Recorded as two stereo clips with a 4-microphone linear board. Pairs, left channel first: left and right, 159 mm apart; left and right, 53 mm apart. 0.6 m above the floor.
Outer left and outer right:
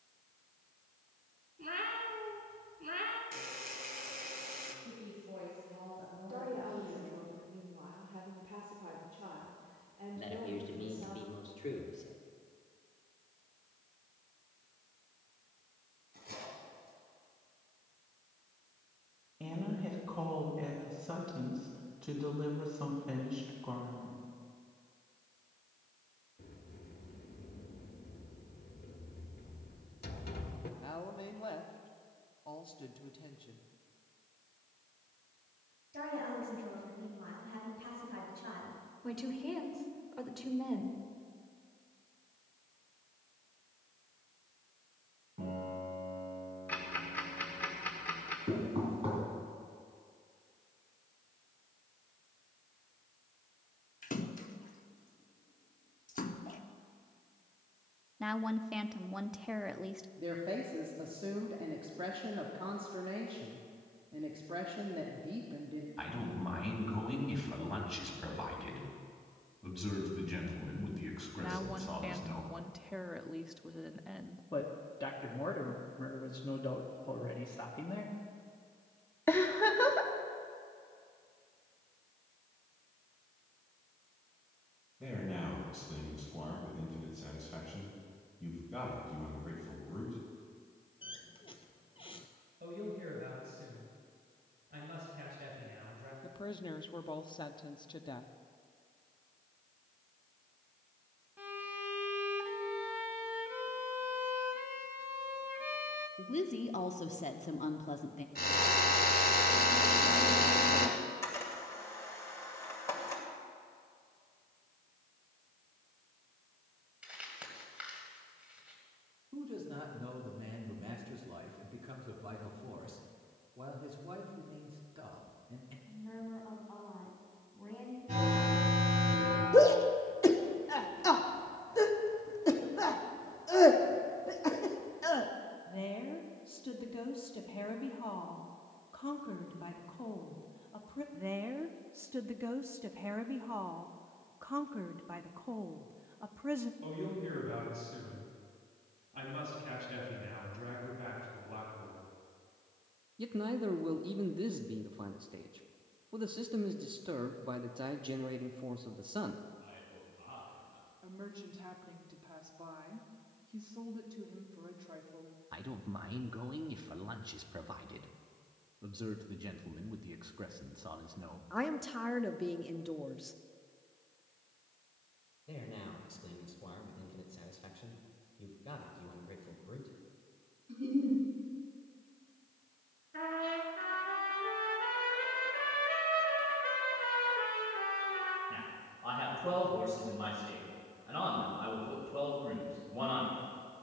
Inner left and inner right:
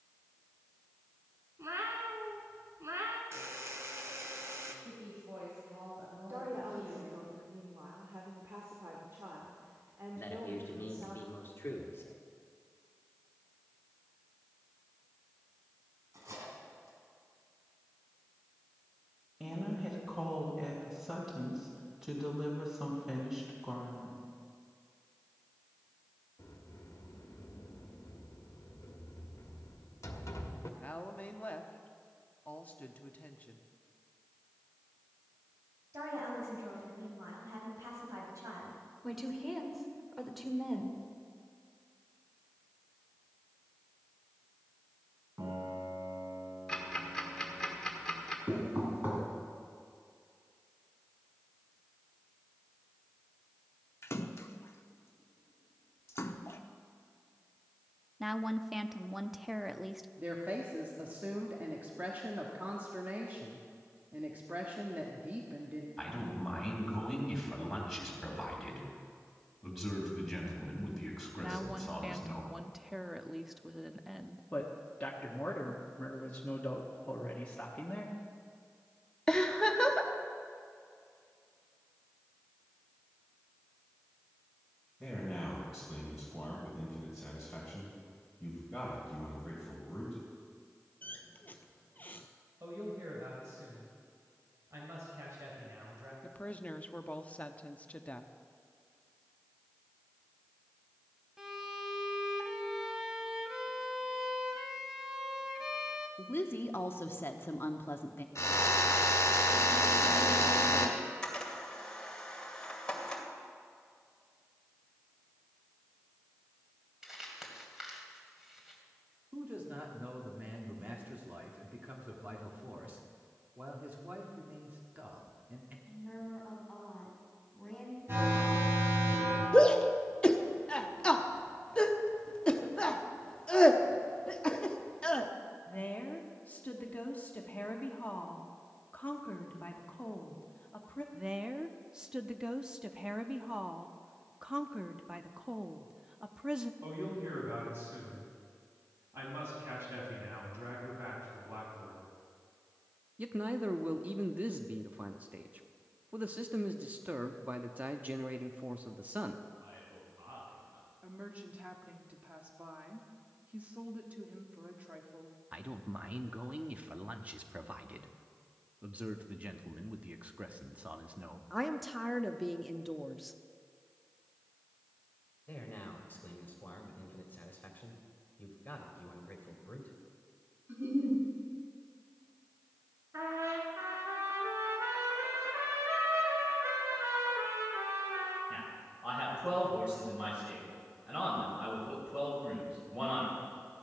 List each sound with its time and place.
1.6 s a cat meowing: 60° right (ahead or behind), 1.6 m
3.3 s a buzzer: 60° right (ahead or behind), 1.5 m
4.8 s a woman speaking: 70° right (ahead or behind), 3.5 m
6.3 s a woman speaking: 50° right (ahead or behind), 1.6 m
10.2 s a man speaking: 45° left (ahead or behind), 1.4 m
16.1 s cutlery clinking: 75° right (ahead or behind), 3 m
19.4 s a woman speaking: 10° right (ahead or behind), 2.5 m
26.4 s a sliding door: 70° left (ahead or behind), 1.3 m
30.8 s a woman speaking: 30° left (ahead or behind), 0.9 m
35.9 s a woman speaking: 75° right (ahead or behind), 4.5 m
39.0 s a woman speaking: centre (ahead or behind), 1.9 m
45.4 s a piano: 60° right (ahead or behind), 2.5 m
46.7 s ticking: 10° left (ahead or behind), 1.7 m
48.5 s knocking: 35° right (ahead or behind), 3.5 m
54.0 s a splash: 55° left (ahead or behind), 0.7 m
58.2 s a woman speaking: centre (ahead or behind), 0.6 m
60.2 s a woman speaking: 30° right (ahead or behind), 1.1 m
66.0 s a man speaking: centre (ahead or behind), 3.5 m
71.4 s a woman speaking: 5° right (ahead or behind), 0.7 m
74.5 s a man speaking: 25° left (ahead or behind), 1.3 m
79.3 s a giggle: 15° left (ahead or behind), 1.0 m
85.0 s a man speaking: centre (ahead or behind), 2.5 m
91.0 s a squeak: 35° left (ahead or behind), 1.0 m
92.6 s a man speaking: 70° right (ahead or behind), 2.5 m
96.2 s a woman speaking: 30° left (ahead or behind), 0.6 m
101.4 s a violin: 10° right (ahead or behind), 1.1 m
106.2 s a woman speaking: 45° left (ahead or behind), 0.9 m
108.3 s a drill: 65° left (ahead or behind), 1.6 m
111.0 s a camera shutter: 15° left (ahead or behind), 2 m
117.0 s crumpling: 5° right (ahead or behind), 2.5 m
119.3 s a man speaking: 30° right (ahead or behind), 1.5 m
125.9 s a woman speaking: 10° left (ahead or behind), 5 m
128.1 s an alarm: 50° right (ahead or behind), 4 m
129.5 s a shout: 20° left (ahead or behind), 1.0 m
135.7 s a woman speaking: 30° left (ahead or behind), 1.3 m
141.1 s a woman speaking: 15° right (ahead or behind), 0.6 m
146.8 s a man speaking: 60° right (ahead or behind), 5 m
153.2 s a man speaking: 30° right (ahead or behind), 0.6 m
159.6 s a man speaking: 80° right, 6 m
161.0 s a woman speaking: 25° right (ahead or behind), 1.3 m
165.5 s a man speaking: 25° right (ahead or behind), 0.8 m
171.5 s a woman speaking: centre (ahead or behind), 0.7 m
175.5 s a man speaking: 35° left (ahead or behind), 2 m
180.7 s a giggle: 50° right (ahead or behind), 4 m
183.1 s a trumpet: 65° right (ahead or behind), 2 m
188.5 s a man speaking: 15° right (ahead or behind), 3.5 m